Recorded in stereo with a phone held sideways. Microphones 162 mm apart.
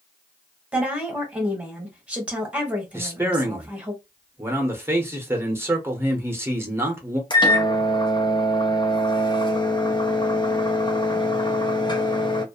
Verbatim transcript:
That I or any man should tell everything Despairingly, of himself, I hope. When on the faces that encircle him he sees not one...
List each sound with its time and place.
0.7 s a woman speaking: 10° right (ahead or behind), 1.1 m
2.9 s a man speaking: 15° right (ahead or behind), 0.8 m
7.3 s a microwave: 30° left (ahead or behind), 0.5 m